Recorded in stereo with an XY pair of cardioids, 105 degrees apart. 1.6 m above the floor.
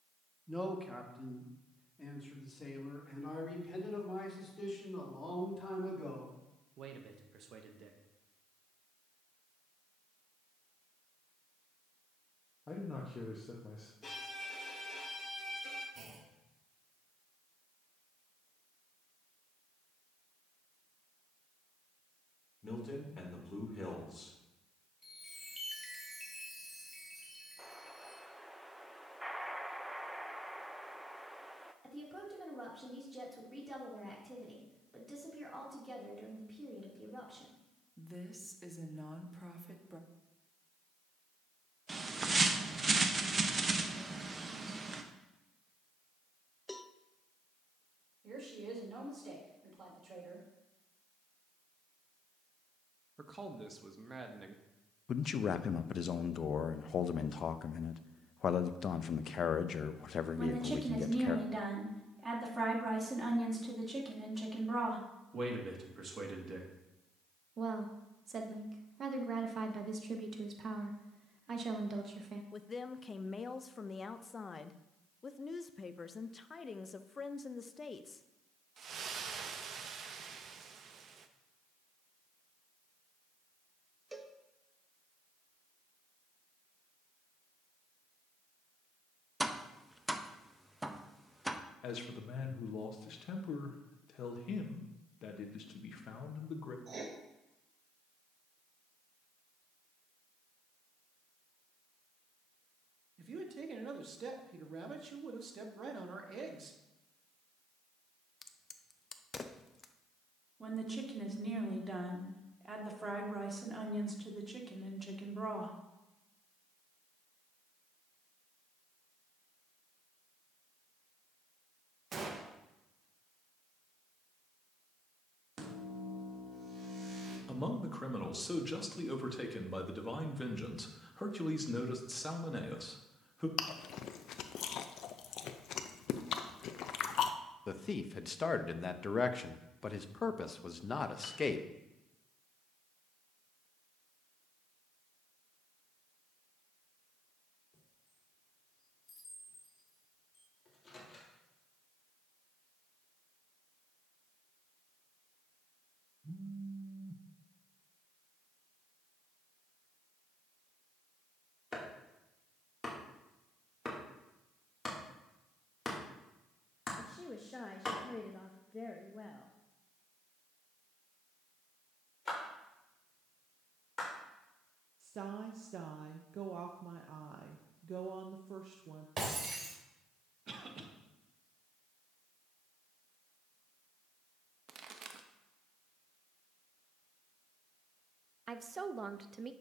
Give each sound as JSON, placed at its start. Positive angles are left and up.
{"t": 0.5, "sound": "a man speaking", "azimuth_deg": -5, "distance_m": 1.5}
{"t": 6.8, "sound": "a man speaking", "azimuth_deg": -65, "distance_m": 1.0}
{"t": 12.7, "sound": "a man speaking", "azimuth_deg": 35, "distance_m": 1.2}
{"t": 14.0, "sound": "a violin", "azimuth_deg": 30, "distance_m": 3.5}
{"t": 15.9, "sound": "a clunk", "azimuth_deg": -55, "distance_m": 1.5}
{"t": 22.6, "sound": "a man speaking", "azimuth_deg": 30, "distance_m": 3.0}
{"t": 25.0, "sound": "a chime", "azimuth_deg": 0, "distance_m": 1.8}
{"t": 27.6, "sound": "an explosion", "azimuth_deg": -5, "distance_m": 0.7}
{"t": 31.8, "sound": "a woman speaking", "azimuth_deg": -10, "distance_m": 2.5}
{"t": 38.0, "sound": "a woman speaking", "azimuth_deg": -10, "distance_m": 1.4}
{"t": 41.9, "sound": "a bird", "azimuth_deg": -30, "distance_m": 0.9}
{"t": 46.7, "sound": "a cowbell", "azimuth_deg": 10, "distance_m": 0.6}
{"t": 48.2, "sound": "a woman speaking", "azimuth_deg": -50, "distance_m": 3.0}
{"t": 53.2, "sound": "a man speaking", "azimuth_deg": -25, "distance_m": 1.0}
{"t": 55.1, "sound": "a man speaking", "azimuth_deg": 55, "distance_m": 0.6}
{"t": 60.4, "sound": "a woman speaking", "azimuth_deg": -20, "distance_m": 2.5}
{"t": 65.3, "sound": "a man speaking", "azimuth_deg": -40, "distance_m": 2.0}
{"t": 67.6, "sound": "a woman speaking", "azimuth_deg": -50, "distance_m": 1.4}
{"t": 72.5, "sound": "a woman speaking", "azimuth_deg": 35, "distance_m": 0.6}
{"t": 78.8, "sound": "a splash", "azimuth_deg": -55, "distance_m": 0.7}
{"t": 84.1, "sound": "a cowbell", "azimuth_deg": -15, "distance_m": 0.9}
{"t": 89.4, "sound": "tapping", "azimuth_deg": -10, "distance_m": 0.6}
{"t": 91.8, "sound": "a man speaking", "azimuth_deg": 65, "distance_m": 1.0}
{"t": 96.9, "sound": "writing", "azimuth_deg": -45, "distance_m": 1.5}
{"t": 103.2, "sound": "a man speaking", "azimuth_deg": -55, "distance_m": 1.4}
{"t": 108.4, "sound": "a crack", "azimuth_deg": 35, "distance_m": 0.7}
{"t": 110.6, "sound": "a woman speaking", "azimuth_deg": -25, "distance_m": 1.9}
{"t": 122.1, "sound": "a gunshot", "azimuth_deg": -45, "distance_m": 1.2}
{"t": 125.6, "sound": "a microwave", "azimuth_deg": -50, "distance_m": 3.0}
{"t": 127.5, "sound": "a man speaking", "azimuth_deg": 10, "distance_m": 1.3}
{"t": 133.6, "sound": "chewing", "azimuth_deg": 70, "distance_m": 0.6}
{"t": 137.7, "sound": "a man speaking", "azimuth_deg": 35, "distance_m": 0.7}
{"t": 141.2, "sound": "a piano", "azimuth_deg": 45, "distance_m": 1.2}
{"t": 147.7, "sound": "a chime", "azimuth_deg": 40, "distance_m": 3.5}
{"t": 150.7, "sound": "a microwave", "azimuth_deg": 30, "distance_m": 2.5}
{"t": 156.2, "sound": "a phone buzzing", "azimuth_deg": -15, "distance_m": 0.8}
{"t": 161.7, "sound": "chopping", "azimuth_deg": 20, "distance_m": 2.5}
{"t": 167.0, "sound": "a woman speaking", "azimuth_deg": 20, "distance_m": 0.8}
{"t": 172.3, "sound": "a clap", "azimuth_deg": 25, "distance_m": 4.5}
{"t": 175.0, "sound": "a woman speaking", "azimuth_deg": -60, "distance_m": 0.7}
{"t": 179.2, "sound": "breaking glass", "azimuth_deg": -50, "distance_m": 3.5}
{"t": 180.5, "sound": "a cough", "azimuth_deg": -45, "distance_m": 1.5}
{"t": 184.7, "sound": "a pop", "azimuth_deg": -60, "distance_m": 0.8}
{"t": 188.5, "sound": "a woman speaking", "azimuth_deg": -35, "distance_m": 0.6}